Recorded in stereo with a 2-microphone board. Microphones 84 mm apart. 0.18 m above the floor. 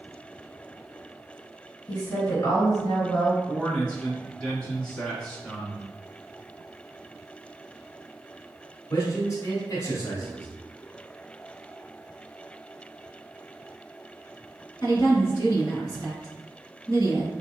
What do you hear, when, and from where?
1.9 s a woman speaking: 40° left (ahead or behind), 1.8 m
3.5 s a man speaking: 10° left (ahead or behind), 1.7 m
8.9 s a man speaking: 40° left (ahead or behind), 1.3 m
14.8 s a woman speaking: 40° left (ahead or behind), 1.3 m